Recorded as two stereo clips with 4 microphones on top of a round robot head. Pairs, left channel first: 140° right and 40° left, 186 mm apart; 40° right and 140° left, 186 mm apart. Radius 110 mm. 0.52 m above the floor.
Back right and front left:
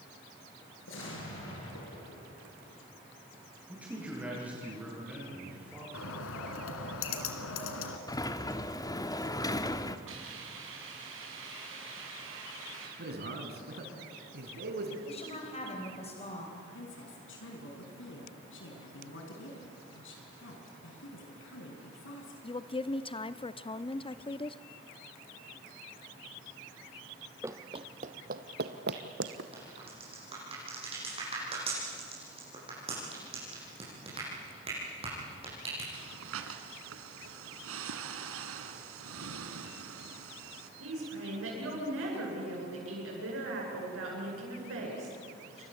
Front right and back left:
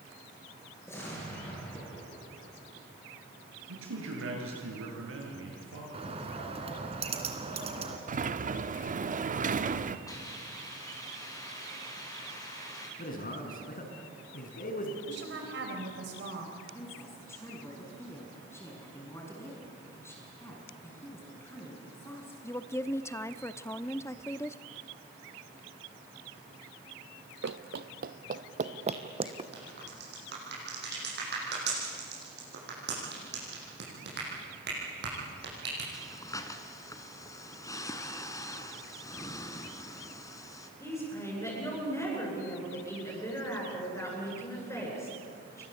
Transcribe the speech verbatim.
Which would your Majesty recommend me to follow? What is wrong? If they was... We shall not have him with us long. Princess trembled with fear. She had nothing more to give. She felt that he was becoming exhausted. You will give me time for atonement, I pleaded.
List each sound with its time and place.
0.9 s an explosion: 120° right, 7 m
3.7 s a man speaking: 125° left, 8.5 m
5.9 s a bird: 160° right, 2.5 m
8.1 s a sliding door: 155° left, 1.2 m
10.1 s a hiss: 30° left, 6 m
13.0 s a man speaking: 5° left, 5 m
15.1 s a woman speaking: 165° left, 3.5 m
16.6 s a woman speaking: 120° right, 6 m
22.4 s a woman speaking: 105° right, 0.9 m
27.4 s running footsteps: 120° left, 0.9 m; by 29.4 s 75° left, 1.8 m
29.5 s a crack: 105° left, 8.5 m
35.9 s breathing: 30° left, 1.9 m
40.8 s a woman speaking: 35° left, 10 m